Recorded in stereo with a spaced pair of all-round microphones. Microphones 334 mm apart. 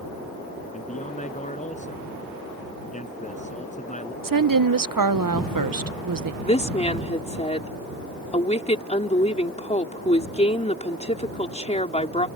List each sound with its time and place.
0.7 s a man speaking: 20° left (ahead or behind)
4.2 s a woman speaking: 75° right (ahead or behind)
6.4 s a woman speaking: 20° left (ahead or behind)